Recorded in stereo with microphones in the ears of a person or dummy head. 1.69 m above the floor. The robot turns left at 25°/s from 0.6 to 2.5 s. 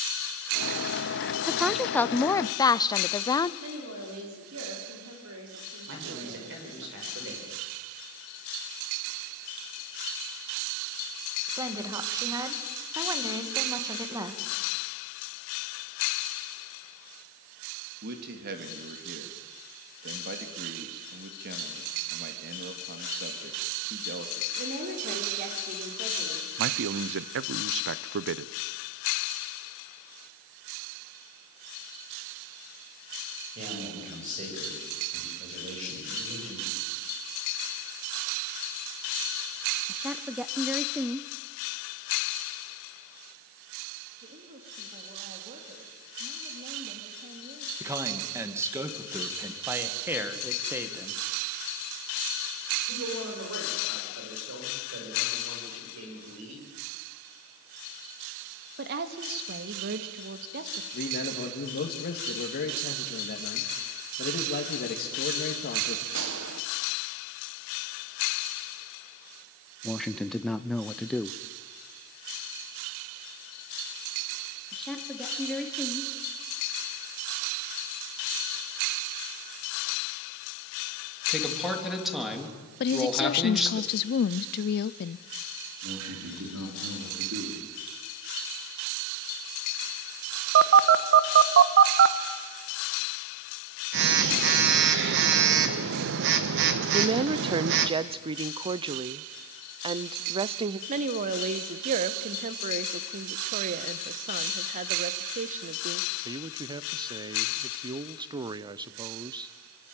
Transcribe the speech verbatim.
The father felt more abashed under the round. Many will remain secure if contemporary seclusion Michael is a remains. very respectful lady. Splendid hop she had. I wonder, is there much of it left? Would to heaven you were here. Then by degrees, and with gentleness, I might enter upon a subject too delicate. We may return to guest readings regularly. My feelings in every respect forbid it. The animal becomes sacred in preservation and religion. I shan't forget them very soon. The English people were all workers. I have known them for ten years. The kind and scope of the repent by a hair it saved them. To the one on the right, Cloud Featherstone, that is not the one which you came to lead. But as his sway verged towards despotism, we men upon whom most rested were very taciturn that night, but it is likely that extraordinary thought or... Washington did not know what to do. I shan't forget them very soon. Take a part at a time. But his exertions caused his wound to reopen. Washington did not know what to do. The man returns Jed's greeting cordially, and resting his... Many royal ladies of Europe, contemporaries with Queen Victoria and her son, have had the reputation of being... Say what you have to say. It's the old story, I suppose.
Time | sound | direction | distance
1.4 | a woman speaking | 10° right (ahead or behind) | 0.7 m
3.6 | a woman speaking | 85° right | 5.5 m
5.9 | a man speaking | 60° right (ahead or behind) | 8 m
11.4 | a woman speaking | 25° right (ahead or behind) | 2 m
18.0 | a man speaking | 50° right (ahead or behind) | 2.5 m
24.6 | a woman speaking | 40° right (ahead or behind) | 5 m
26.6 | a man speaking | 65° right (ahead or behind) | 0.8 m
33.5 | a man speaking | 45° right (ahead or behind) | 7.5 m
39.9 | a woman speaking | 10° right (ahead or behind) | 0.6 m
44.2 | a woman speaking | 45° right (ahead or behind) | 3 m
47.8 | a man speaking | 10° right (ahead or behind) | 2.5 m
49.7 | a man speaking | 20° right (ahead or behind) | 1.7 m
52.9 | a man speaking | 80° right | 8 m
58.8 | a woman speaking | 50° right (ahead or behind) | 1.9 m
60.9 | a man speaking | 60° left (ahead or behind) | 2.5 m
66.2 | a gunshot | 70° right (ahead or behind) | 1.4 m
69.8 | a man speaking | centre (ahead or behind) | 0.6 m
74.7 | a woman speaking | 5° left (ahead or behind) | 3 m
81.3 | a man speaking | 5° left (ahead or behind) | 3.5 m
82.8 | a woman speaking | 60° left (ahead or behind) | 0.6 m
85.8 | a man speaking | 85° right | 4.5 m
90.5 | a phone buzzing | 60° right (ahead or behind) | 1.2 m
96.9 | a woman speaking | 30° right (ahead or behind) | 0.6 m
100.9 | a woman speaking | 50° right (ahead or behind) | 1.1 m
106.2 | a man speaking | 25° right (ahead or behind) | 0.7 m